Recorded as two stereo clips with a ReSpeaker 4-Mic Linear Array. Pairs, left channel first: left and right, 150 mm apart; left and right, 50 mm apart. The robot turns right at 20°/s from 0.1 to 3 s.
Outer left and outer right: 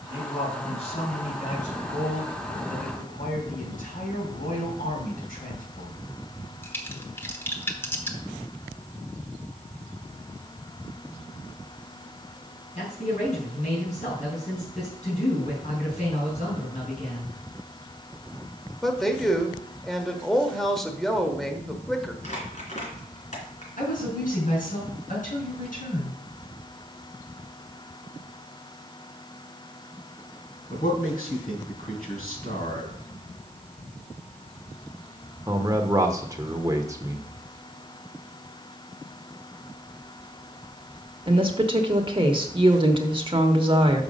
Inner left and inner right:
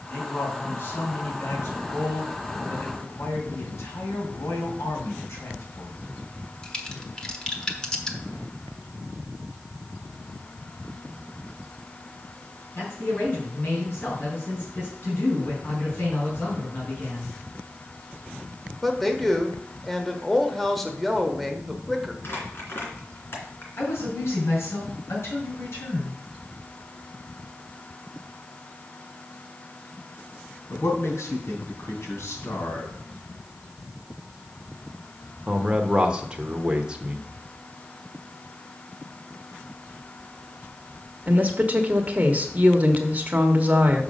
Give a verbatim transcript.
They brought home so many bags of gold that it required the entire royal army to transport it. That's the arrangement he made himself ever since this to-do with Agrafena Alexandrovna began. But they do, and an old house of yellow made the quicker. I was amusing myself until you returned. But what makes you think the creatures starve? Comrade Rossiter awaits me. In this particular case, yielding to his strong desire,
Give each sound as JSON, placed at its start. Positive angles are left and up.
{"t": 0.1, "sound": "a man speaking", "azimuth_deg": 35, "distance_m": 3.5}
{"t": 6.6, "sound": "a crack", "side_deg": 15, "distance_m": 1.2}
{"t": 12.8, "sound": "a man speaking", "side_deg": 50, "distance_m": 4.5}
{"t": 18.8, "sound": "a man speaking", "side_deg": 0, "distance_m": 1.2}
{"t": 22.2, "sound": "crumpling", "side_deg": 50, "distance_m": 2.5}
{"t": 23.8, "sound": "a woman speaking", "side_deg": 60, "distance_m": 5.0}
{"t": 30.7, "sound": "a man speaking", "side_deg": 70, "distance_m": 3.0}
{"t": 35.5, "sound": "a man speaking", "side_deg": -20, "distance_m": 0.9}
{"t": 41.3, "sound": "a woman speaking", "side_deg": -35, "distance_m": 1.1}